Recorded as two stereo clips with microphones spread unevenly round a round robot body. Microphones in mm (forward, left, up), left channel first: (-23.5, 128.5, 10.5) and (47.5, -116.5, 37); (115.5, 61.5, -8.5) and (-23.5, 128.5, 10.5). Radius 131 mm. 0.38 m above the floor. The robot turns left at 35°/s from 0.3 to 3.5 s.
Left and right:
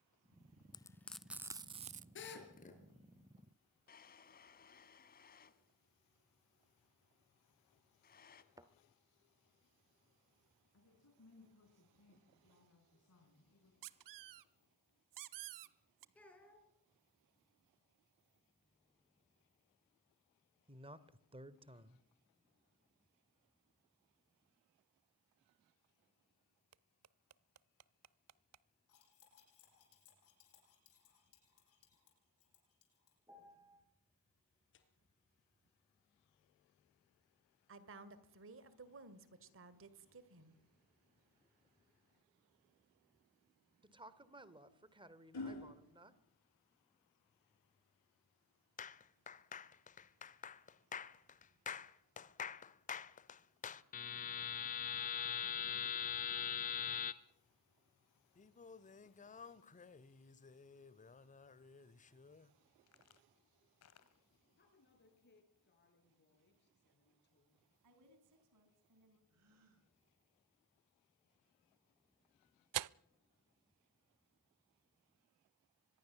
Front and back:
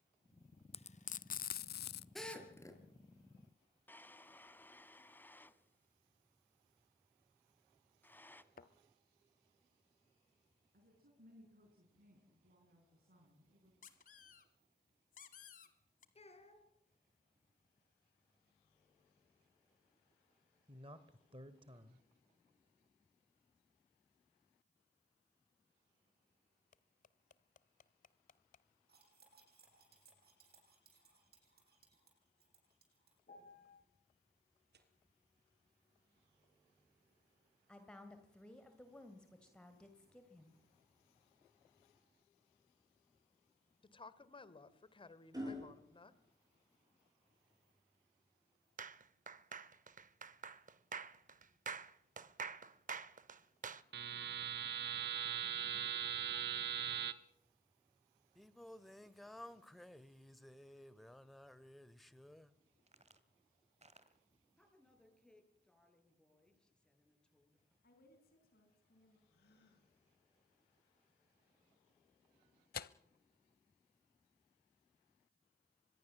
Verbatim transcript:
He knocked a third time. I bound up three of the wounds which thou didst give him. To talk of my love for Katerina Ivanovna, people think I'm crazy, but I'm not really sure. Have another cake, darling boy, she said in a tone. I waited six months and then...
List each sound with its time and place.
0.7 s frying: 30° left, 0.6 m; by 2.0 s 15° right, 0.6 m
2.1 s a drill: 65° left, 5 m; by 2.8 s 40° left, 5 m
3.9 s a drawer: 50° left, 1.7 m
8.6 s a thud: 5° left, 1.3 m
10.7 s a woman speaking: 135° left, 4.5 m
13.8 s a squeak: 80° right, 1.1 m
16.1 s a child speaking: 20° left, 4 m
20.7 s a man speaking: 145° right, 1.1 m
26.7 s cutlery clinking: 55° right, 0.7 m
28.9 s cutlery clinking: 145° left, 9.5 m
33.3 s a piano: 5° left, 8 m
34.7 s tearing paper: 150° left, 3.5 m
37.7 s a woman speaking: 105° right, 2 m
43.8 s a woman speaking: 5° right, 1.7 m
45.3 s hammering: 85° left, 8 m
48.8 s a clap: 145° left, 0.8 m
53.9 s a buzzer: 170° left, 0.9 m
58.4 s singing: 60° left, 1.3 m
62.9 s a crack: 110° left, 2 m
64.6 s a woman speaking: 60° left, 7 m
67.8 s a woman speaking: 65° right, 4.5 m
69.3 s a gasp: 45° right, 6.5 m
72.7 s tearing paper: 65° right, 0.5 m